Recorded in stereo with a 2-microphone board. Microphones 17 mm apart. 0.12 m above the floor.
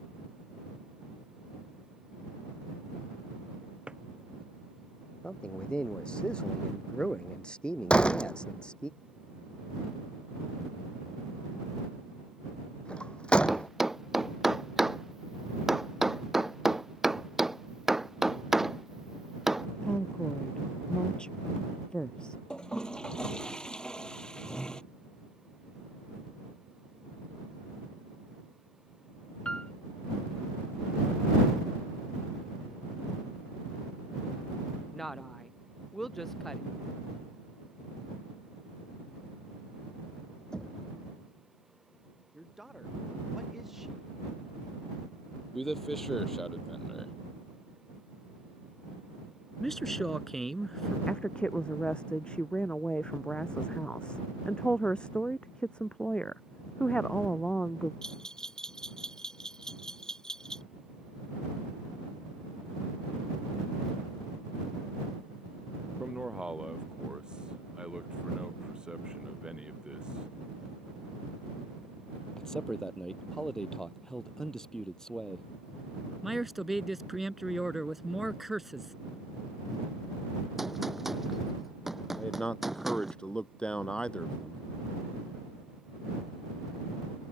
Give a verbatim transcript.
Something within was sizzling and brewing and steaming gas and steam. Concord, March first. Not I. We'll just cut it. Your daughter, what is she? Luther Fisher, shouted Bender. Mister Shaw came. For... After Kit was arrested, she ran away from Brass's house and told her story to Kit's employer, who had all along been... From Norhala, of course. I looked for no perception of any of this. At supper that night, holiday talk held undisputed sway. Myers obeyed this peremptory order with more curses. I had not the courage to look down either of them.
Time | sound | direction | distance
3.9 | a drawer | 75° right (ahead or behind) | ?
5.2 | a man speaking | 60° left (ahead or behind) | ?
7.9 | a door slam | 75° left (ahead or behind) | ?
13.5 | a thud | 20° right (ahead or behind) | ?
19.8 | a woman speaking | 60° left (ahead or behind) | ?
22.5 | a toilet flushing | 55° left (ahead or behind) | ?
29.4 | a piano | 70° left (ahead or behind) | ?
34.9 | a woman speaking | 15° left (ahead or behind) | ?
40.5 | knocking | 45° left (ahead or behind) | ?
42.3 | a man speaking | 20° right (ahead or behind) | ?
45.5 | a man speaking | 15° left (ahead or behind) | ?
49.6 | a man speaking | 20° left (ahead or behind) | ?
51.1 | a woman speaking | 65° left (ahead or behind) | ?
58.0 | a bell | 35° left (ahead or behind) | ?
66.0 | a man speaking | 55° right (ahead or behind) | ?
72.4 | a man speaking | 35° left (ahead or behind) | ?
76.2 | a man speaking | 10° right (ahead or behind) | ?
80.6 | a gunshot | 15° right (ahead or behind) | ?
82.1 | a man speaking | 60° left (ahead or behind) | ?